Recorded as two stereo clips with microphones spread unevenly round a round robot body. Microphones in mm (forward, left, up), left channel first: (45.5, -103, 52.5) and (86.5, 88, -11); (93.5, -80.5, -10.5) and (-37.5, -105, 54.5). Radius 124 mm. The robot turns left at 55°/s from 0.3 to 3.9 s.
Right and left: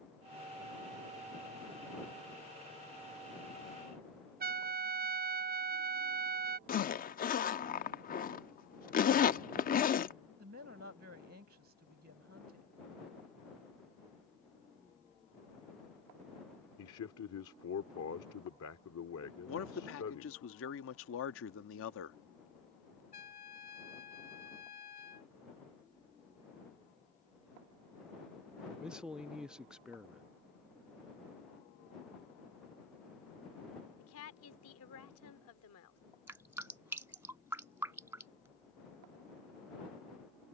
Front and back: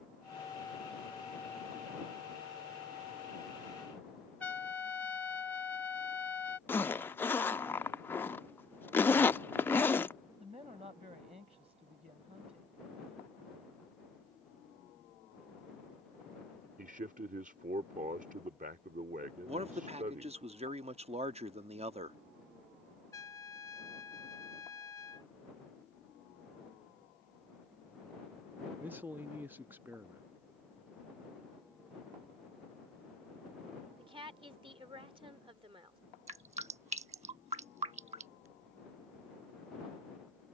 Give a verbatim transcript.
Shifted his forepaws to the back of the wagon. One of the packages was very much larger than the other. Miscellaneous experiment. The cat is the erratum of the mouth.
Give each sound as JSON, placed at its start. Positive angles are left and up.
{"t": 4.4, "sound": "a trumpet", "azimuth_deg": 75}
{"t": 6.7, "sound": "a zipper", "azimuth_deg": -50}
{"t": 10.4, "sound": "a woman speaking", "azimuth_deg": 120}
{"t": 16.8, "sound": "a man speaking", "azimuth_deg": -135}
{"t": 19.4, "sound": "a man speaking", "azimuth_deg": -115}
{"t": 23.1, "sound": "a trumpet", "azimuth_deg": -65}
{"t": 28.8, "sound": "a man speaking", "azimuth_deg": 65}
{"t": 34.0, "sound": "a woman speaking", "azimuth_deg": -110}
{"t": 36.3, "sound": "dripping", "azimuth_deg": 170}